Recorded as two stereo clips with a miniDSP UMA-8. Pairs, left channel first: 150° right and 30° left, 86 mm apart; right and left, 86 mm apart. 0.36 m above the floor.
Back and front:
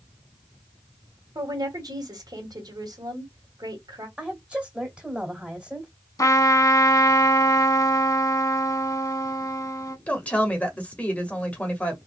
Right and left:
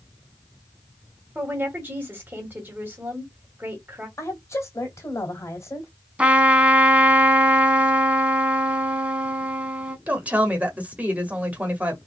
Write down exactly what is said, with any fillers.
For whenever Jesus came to Jerusalem, great cry. I have just learnt to love a hyacinth. Don't tell me that the speed is only twenty-five.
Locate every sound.
1.4 s a woman speaking: 30° left, 2.5 m
4.2 s a woman speaking: 45° right, 1.7 m
6.2 s a trumpet: 165° left, 1.0 m
10.1 s a woman speaking: 150° left, 1.5 m